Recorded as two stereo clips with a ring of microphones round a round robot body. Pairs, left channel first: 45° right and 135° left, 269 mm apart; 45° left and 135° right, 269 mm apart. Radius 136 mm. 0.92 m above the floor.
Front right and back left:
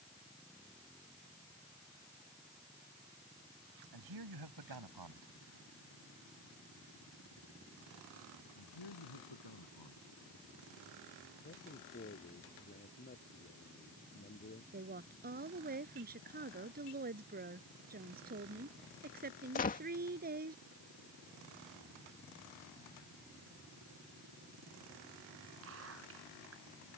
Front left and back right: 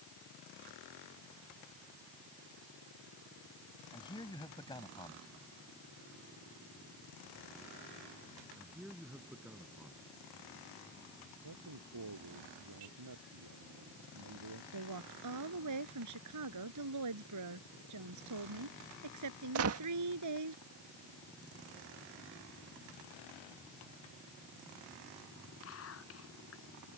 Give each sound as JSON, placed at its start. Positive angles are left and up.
{"t": 3.9, "sound": "a man speaking", "azimuth_deg": 120}
{"t": 8.6, "sound": "a man speaking", "azimuth_deg": -50}
{"t": 11.4, "sound": "a man speaking", "azimuth_deg": -105}
{"t": 14.7, "sound": "a woman speaking", "azimuth_deg": -165}
{"t": 19.6, "sound": "a gunshot", "azimuth_deg": -105}
{"t": 25.6, "sound": "whispering", "azimuth_deg": 90}